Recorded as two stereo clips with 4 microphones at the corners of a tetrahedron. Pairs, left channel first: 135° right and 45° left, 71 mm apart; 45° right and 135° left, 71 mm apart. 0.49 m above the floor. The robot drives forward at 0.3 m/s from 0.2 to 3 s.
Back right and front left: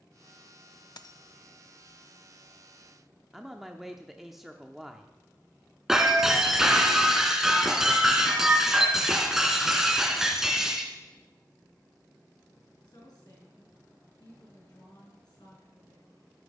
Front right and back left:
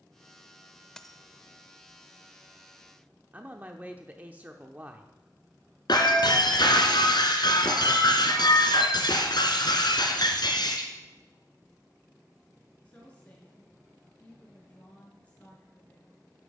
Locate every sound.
1.0 s a dropped coin: 125° right, 0.6 m; by 1.2 s 130° right, 0.6 m
3.3 s a man speaking: 125° left, 0.8 m
5.9 s breaking glass: 40° right, 2.0 m
12.8 s a woman speaking: 115° right, 5.5 m